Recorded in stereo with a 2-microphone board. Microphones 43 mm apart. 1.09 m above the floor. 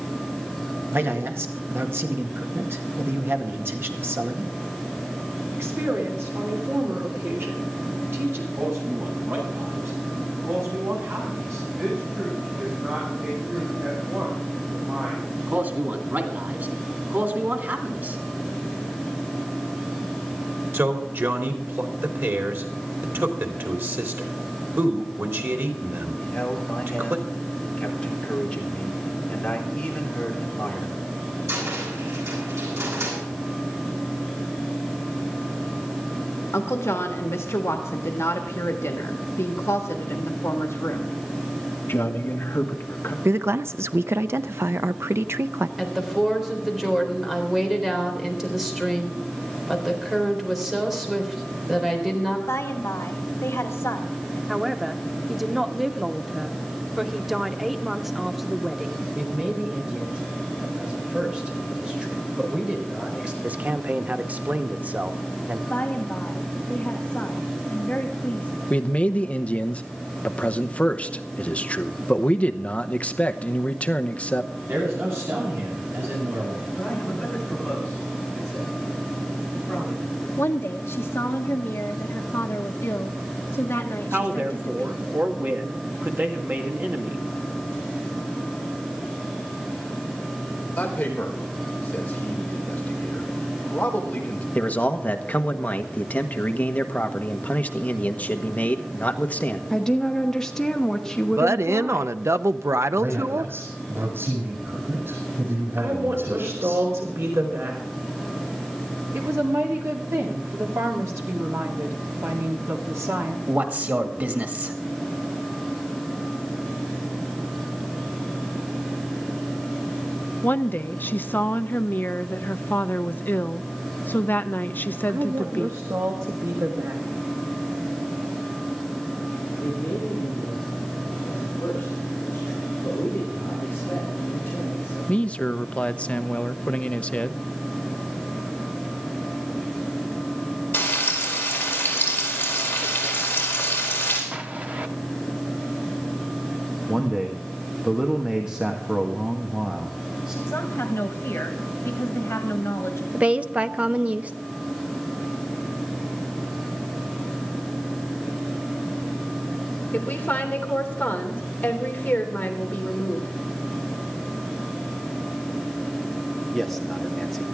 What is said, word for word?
Might I ask, without seeming impertinent, whether you have any intention of selling it? Experience on a former occasion. Teacher calls me one right lines, calls me one copies. This truth is not a truth at once. Mine. Calls me one right lives, calls me one happiness. So Johnny plucked the pears and took them to his sister, who, when she had eaten them, held my hand, click. kept encouraging me, and I even heard him mutter, Uncle John and Mister Watson did not appear at dinner, being closeted in the former's room. Johnny and Herbert were coming. Through the glasses, we could identify our pretty tree climb. At the fords of the Jordan, I waded out into the stream, but the current was so swift that I did not. By and by, they had a son. However, he did not live long with her, for he died eight months after the wedding. It may be Indians as at first, it is true, but we did not. This campaign had explained itself, and by and by, they had a son, and very pleased. We had made the Indians a present first, it is true, but we did not expect any return except there is no stone here, as in Norway. I remember to propose, I said. One day she saw in her mirror that her father was ill, so that night she How therefore, or when, could they have made an enemy? That paper, says he, the investigator, probably contains. They resolved that, come what might, the attempt to regain their property and punish the Indians should be made, notwithstanding. I do not understand what you would Butt in on a double bridal tour? I want Bush Stall to be the best. It was a mighty good thing for the farmers to be reminded by means of local science. What's your business? One day she saw in her mirror that her father was ill, so that night she said I to the beast, Stall to be the best. It may be first, but we did not expect any. Me, sir, replied Sam Weller, putting in his head. One day, the little maid sat for a long while. Some have no fear, because they have no knowledge. Based by common use. If we find they correspond, every fear of mine will be removed. Yes, nodded Nancy.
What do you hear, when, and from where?
0.9 s a man speaking: 55° right (ahead or behind), 1.9 m
5.5 s a woman speaking: 60° right (ahead or behind), 3 m
8.5 s a man speaking: 75° right (ahead or behind), 6.5 m
11.7 s a man speaking: 30° right (ahead or behind), 5.5 m
15.5 s a man speaking: 50° right (ahead or behind), 2.5 m
20.7 s a man speaking: 60° right (ahead or behind), 3 m
26.2 s a man speaking: 20° left (ahead or behind), 3.5 m
31.5 s a cupboard door: 85° right, 9 m
36.5 s a woman speaking: 70° left (ahead or behind), 1.9 m
41.9 s a man speaking: 55° left (ahead or behind), 1.5 m
43.2 s a woman speaking: 65° right (ahead or behind), 0.6 m
45.8 s a woman speaking: 5° right (ahead or behind), 4 m
52.5 s a woman speaking: 75° left (ahead or behind), 2.5 m
54.5 s a man speaking: 5° right (ahead or behind), 0.9 m
59.1 s a man speaking: 20° right (ahead or behind), 4 m
63.4 s a man speaking: 35° right (ahead or behind), 1.1 m
65.7 s a woman speaking: 30° left (ahead or behind), 1.5 m
68.7 s a man speaking: 30° left (ahead or behind), 0.8 m
74.7 s a man speaking: 55° right (ahead or behind), 10 m
76.8 s a man speaking: centre (ahead or behind), 9.5 m
80.4 s a woman speaking: 65° left (ahead or behind), 1.0 m
84.1 s a man speaking: 45° right (ahead or behind), 2.5 m
90.7 s a man speaking: 30° left (ahead or behind), 4.5 m
94.5 s a man speaking: 35° left (ahead or behind), 1.4 m
99.7 s a woman speaking: 10° left (ahead or behind), 1.0 m
101.3 s a woman speaking: 75° right (ahead or behind), 0.6 m
103.0 s a man speaking: 55° right (ahead or behind), 7.5 m
105.8 s a woman speaking: 75° right (ahead or behind), 4.5 m
109.1 s a woman speaking: 75° right (ahead or behind), 3 m
113.5 s a man speaking: 45° right (ahead or behind), 2 m
120.4 s a woman speaking: 40° left (ahead or behind), 0.7 m
125.1 s a woman speaking: 80° right, 1.5 m
129.6 s a man speaking: 40° left (ahead or behind), 8 m
135.1 s a man speaking: 25° left (ahead or behind), 0.6 m
140.7 s frying: 45° left (ahead or behind), 5 m
144.3 s an explosion: 30° right (ahead or behind), 1.2 m
146.9 s a man speaking: 15° right (ahead or behind), 1.4 m
150.5 s a woman speaking: 65° left (ahead or behind), 1.4 m
153.1 s a woman speaking: 30° right (ahead or behind), 0.8 m
159.9 s a woman speaking: 35° left (ahead or behind), 3 m
166.5 s a man speaking: centre (ahead or behind), 2 m